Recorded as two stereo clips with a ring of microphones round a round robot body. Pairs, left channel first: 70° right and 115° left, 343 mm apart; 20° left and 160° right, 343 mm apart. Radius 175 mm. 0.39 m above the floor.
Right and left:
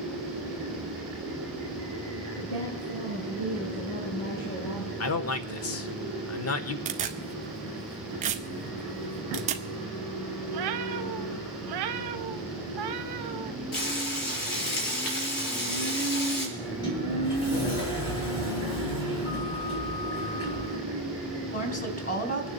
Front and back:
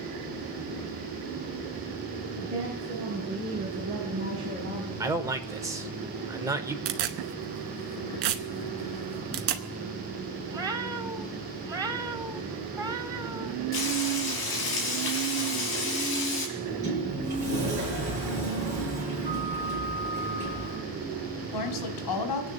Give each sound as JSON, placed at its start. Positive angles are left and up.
{"t": 2.4, "sound": "a woman speaking", "azimuth_deg": -95, "distance_m": 4.5}
{"t": 5.0, "sound": "a man speaking", "azimuth_deg": -80, "distance_m": 1.0}
{"t": 6.8, "sound": "tearing paper", "azimuth_deg": 180, "distance_m": 1.2}
{"t": 10.5, "sound": "a cat meowing", "azimuth_deg": 120, "distance_m": 1.0}
{"t": 13.7, "sound": "frying", "azimuth_deg": -35, "distance_m": 5.0}
{"t": 16.6, "sound": "a sliding door", "azimuth_deg": -90, "distance_m": 6.5}
{"t": 21.5, "sound": "a woman speaking", "azimuth_deg": 0, "distance_m": 2.5}